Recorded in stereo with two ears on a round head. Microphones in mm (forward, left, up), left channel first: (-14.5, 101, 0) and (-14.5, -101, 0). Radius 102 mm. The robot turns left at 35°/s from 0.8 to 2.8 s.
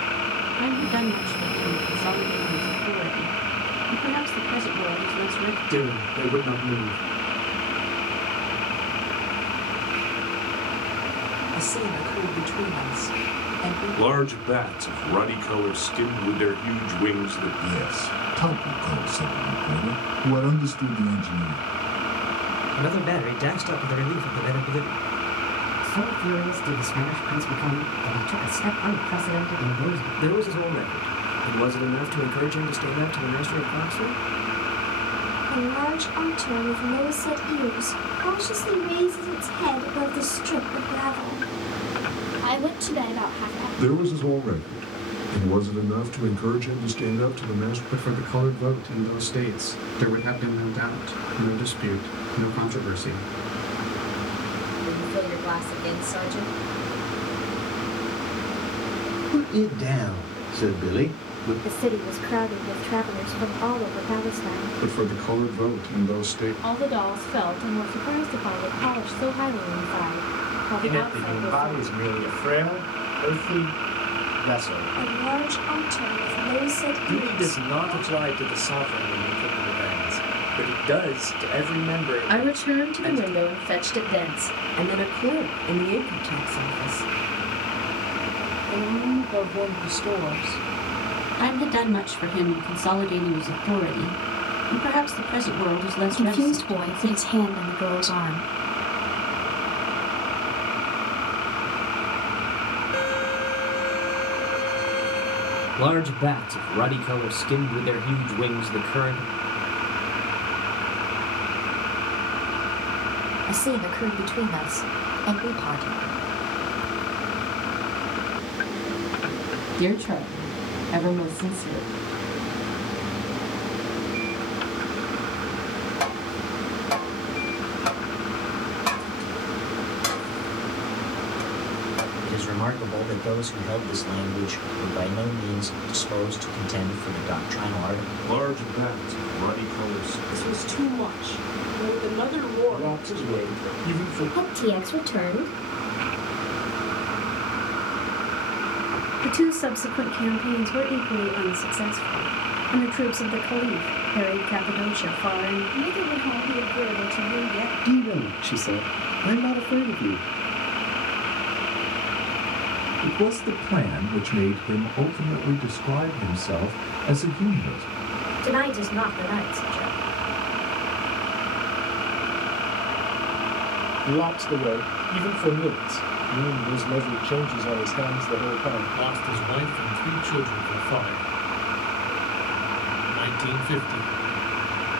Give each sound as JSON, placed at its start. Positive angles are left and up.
{"t": 0.6, "sound": "a woman speaking", "azimuth_deg": -50, "distance_m": 0.6}
{"t": 5.7, "sound": "a man speaking", "side_deg": -15, "distance_m": 1.4}
{"t": 11.5, "sound": "a woman speaking", "side_deg": 25, "distance_m": 1.0}
{"t": 14.0, "sound": "a man speaking", "side_deg": 60, "distance_m": 0.8}
{"t": 17.6, "sound": "a man speaking", "side_deg": -75, "distance_m": 1.1}
{"t": 22.8, "sound": "a man speaking", "side_deg": 45, "distance_m": 0.6}
{"t": 25.8, "sound": "a man speaking", "side_deg": -5, "distance_m": 1.5}
{"t": 30.2, "sound": "a man speaking", "side_deg": 60, "distance_m": 0.6}
{"t": 35.5, "sound": "a woman speaking", "side_deg": -10, "distance_m": 1.3}
{"t": 42.4, "sound": "a woman speaking", "side_deg": -25, "distance_m": 0.7}
{"t": 43.8, "sound": "a man speaking", "side_deg": -75, "distance_m": 1.1}
{"t": 47.9, "sound": "a man speaking", "side_deg": -55, "distance_m": 0.8}
{"t": 54.9, "sound": "a woman speaking", "side_deg": -5, "distance_m": 1.0}
{"t": 59.3, "sound": "a man speaking", "side_deg": -5, "distance_m": 0.7}
{"t": 61.6, "sound": "a woman speaking", "side_deg": -10, "distance_m": 0.7}
{"t": 64.8, "sound": "a man speaking", "side_deg": -40, "distance_m": 1.0}
{"t": 66.6, "sound": "a woman speaking", "side_deg": 20, "distance_m": 0.6}
{"t": 70.8, "sound": "a man speaking", "side_deg": -70, "distance_m": 1.4}
{"t": 75.0, "sound": "a woman speaking", "side_deg": -10, "distance_m": 1.3}
{"t": 77.1, "sound": "a man speaking", "side_deg": -10, "distance_m": 0.7}
{"t": 82.3, "sound": "a woman speaking", "side_deg": -35, "distance_m": 0.6}
{"t": 84.8, "sound": "a woman speaking", "side_deg": -80, "distance_m": 1.3}
{"t": 88.7, "sound": "a woman speaking", "side_deg": -25, "distance_m": 0.7}
{"t": 91.4, "sound": "a woman speaking", "side_deg": 25, "distance_m": 0.9}
{"t": 96.1, "sound": "a woman speaking", "side_deg": 20, "distance_m": 0.6}
{"t": 102.9, "sound": "a violin", "side_deg": -50, "distance_m": 1.3}
{"t": 105.8, "sound": "a man speaking", "side_deg": 20, "distance_m": 0.5}
{"t": 113.5, "sound": "a woman speaking", "side_deg": -15, "distance_m": 0.5}
{"t": 119.8, "sound": "a woman speaking", "side_deg": -10, "distance_m": 1.2}
{"t": 126.0, "sound": "tapping", "side_deg": -5, "distance_m": 1.4}
{"t": 132.2, "sound": "a man speaking", "side_deg": 0, "distance_m": 1.3}
{"t": 138.2, "sound": "a man speaking", "side_deg": -60, "distance_m": 1.1}
{"t": 140.3, "sound": "a woman speaking", "side_deg": -30, "distance_m": 1.0}
{"t": 142.7, "sound": "a man speaking", "side_deg": -10, "distance_m": 1.2}
{"t": 144.3, "sound": "a woman speaking", "side_deg": 50, "distance_m": 0.6}
{"t": 149.2, "sound": "a woman speaking", "side_deg": 5, "distance_m": 0.6}
{"t": 155.7, "sound": "a woman speaking", "side_deg": -35, "distance_m": 0.6}
{"t": 157.8, "sound": "a man speaking", "side_deg": 30, "distance_m": 0.7}
{"t": 163.0, "sound": "a man speaking", "side_deg": -35, "distance_m": 0.7}
{"t": 168.4, "sound": "a woman speaking", "side_deg": -10, "distance_m": 1.3}
{"t": 174.1, "sound": "a man speaking", "side_deg": 0, "distance_m": 0.7}
{"t": 178.9, "sound": "a man speaking", "side_deg": 75, "distance_m": 0.8}